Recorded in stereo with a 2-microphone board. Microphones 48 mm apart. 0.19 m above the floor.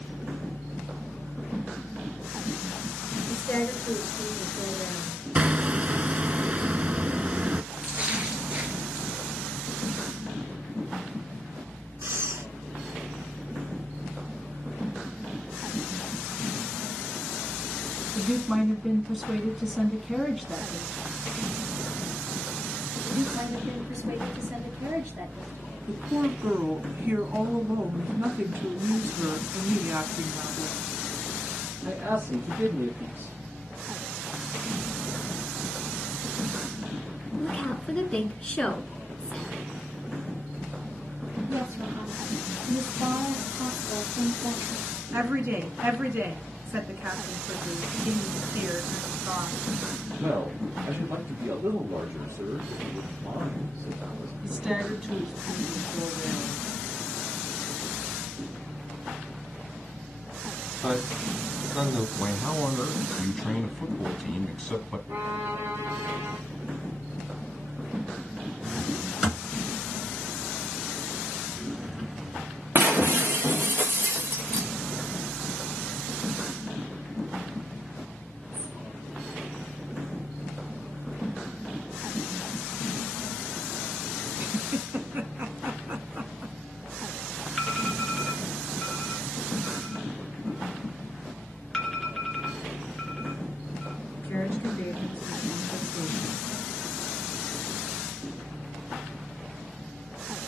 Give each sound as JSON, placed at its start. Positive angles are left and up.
{"t": 3.3, "sound": "a woman speaking", "side_deg": 30, "distance_m": 2.5}
{"t": 5.3, "sound": "hammering", "side_deg": -30, "distance_m": 0.5}
{"t": 7.7, "sound": "a splash", "side_deg": -30, "distance_m": 1.9}
{"t": 12.0, "sound": "breathing", "side_deg": -60, "distance_m": 1.4}
{"t": 18.1, "sound": "a woman speaking", "side_deg": 0, "distance_m": 1.5}
{"t": 23.0, "sound": "a woman speaking", "side_deg": -65, "distance_m": 4.0}
{"t": 25.9, "sound": "a woman speaking", "side_deg": -50, "distance_m": 1.5}
{"t": 31.9, "sound": "a man speaking", "side_deg": -50, "distance_m": 2.0}
{"t": 37.4, "sound": "a woman speaking", "side_deg": 20, "distance_m": 1.9}
{"t": 41.5, "sound": "a woman speaking", "side_deg": -70, "distance_m": 4.0}
{"t": 45.1, "sound": "a woman speaking", "side_deg": -50, "distance_m": 1.7}
{"t": 50.2, "sound": "a man speaking", "side_deg": -70, "distance_m": 3.5}
{"t": 54.4, "sound": "a woman speaking", "side_deg": -15, "distance_m": 1.5}
{"t": 60.8, "sound": "a man speaking", "side_deg": -20, "distance_m": 1.1}
{"t": 62.2, "sound": "a man speaking", "side_deg": 15, "distance_m": 1.2}
{"t": 65.1, "sound": "a violin", "side_deg": -90, "distance_m": 4.0}
{"t": 68.6, "sound": "a drawer", "side_deg": -10, "distance_m": 1.5}
{"t": 72.8, "sound": "breaking glass", "side_deg": -50, "distance_m": 1.3}
{"t": 78.5, "sound": "a bird", "side_deg": -35, "distance_m": 2.0}
{"t": 84.4, "sound": "a giggle", "side_deg": -50, "distance_m": 0.7}
{"t": 87.6, "sound": "an alarm", "side_deg": 0, "distance_m": 2.5}
{"t": 94.2, "sound": "a woman speaking", "side_deg": 35, "distance_m": 2.5}